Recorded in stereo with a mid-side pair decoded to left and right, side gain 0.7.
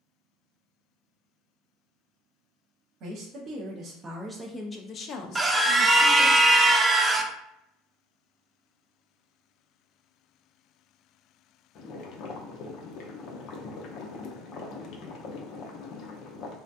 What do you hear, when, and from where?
3.0 s a woman speaking: 45° right, 0.9 m; by 6.3 s 75° left, 1.0 m
5.3 s a scream: 15° right, 0.5 m
11.8 s boiling: 55° left, 0.6 m